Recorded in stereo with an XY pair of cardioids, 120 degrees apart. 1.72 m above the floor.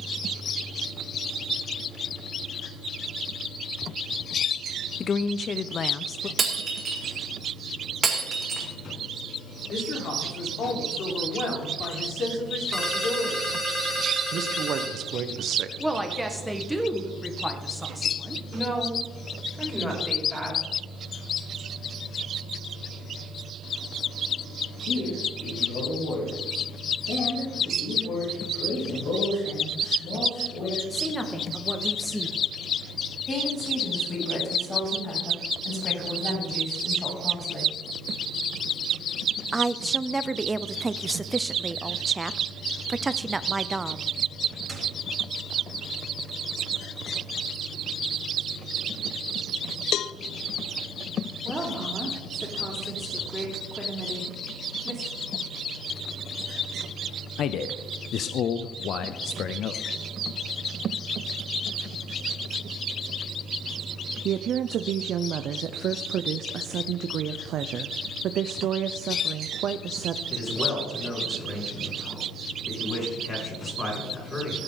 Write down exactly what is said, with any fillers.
The green shaded lamps look. Mister Hobbs was almost overwhelmed by his sense of responsibility. Mister White was going to say. Well, I guess they do, replied the saucy one. No, I do not think that. Here is your word. And these words great and bold and small squares. Say nothing of what we've seen. King seasoned sweetbreads with salt and pepper and sprinkled lemon juice and chopped parsley. I shall never be able to thank you sufficiently, old chap, for touching up my dog. Well, Mama, said Constance with great equanimity. I did. This old, wide, spreading oak. The appearance of these young mothers at first produced a sudden degree of pleasure, but their story of suffering quite as sudden. It is well to know this arrangement of home, if you wish to capture the spider without hurting her.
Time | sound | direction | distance
5.0 | a woman speaking | 40° left | 0.7 m
6.4 | breaking glass | 35° right | 3.5 m
9.7 | a woman speaking | 55° left | 4.5 m
12.7 | a ringtone | 20° left | 3.5 m
14.3 | a man speaking | 55° right | 1.3 m
15.8 | a woman speaking | straight ahead | 1.7 m
18.5 | a woman speaking | 5° left | 4.5 m
24.9 | a man speaking | 65° left | 7.5 m
30.9 | a woman speaking | 15° left | 2 m
33.3 | a woman speaking | 25° left | 7.5 m
39.5 | a woman speaking | 15° right | 0.6 m
44.7 | a squeak | straight ahead | 4 m
49.9 | a cowbell | 65° left | 0.5 m
51.4 | a woman speaking | straight ahead | 4 m
57.4 | a man speaking | 60° left | 0.6 m
64.2 | a woman speaking | 55° right | 0.7 m
70.3 | a man speaking | 20° left | 7 m